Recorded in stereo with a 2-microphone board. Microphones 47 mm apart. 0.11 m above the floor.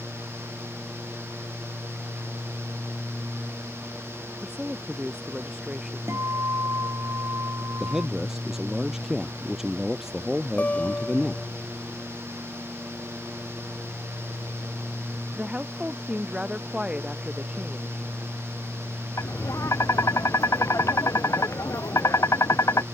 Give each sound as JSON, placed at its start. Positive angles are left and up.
{"t": 4.4, "sound": "a woman speaking", "side_deg": -15}
{"t": 6.1, "sound": "a guitar", "side_deg": -70}
{"t": 7.8, "sound": "a man speaking", "side_deg": -10}
{"t": 10.6, "sound": "a guitar", "side_deg": 30}
{"t": 15.3, "sound": "a woman speaking", "side_deg": -20}
{"t": 19.2, "sound": "tapping", "side_deg": 80}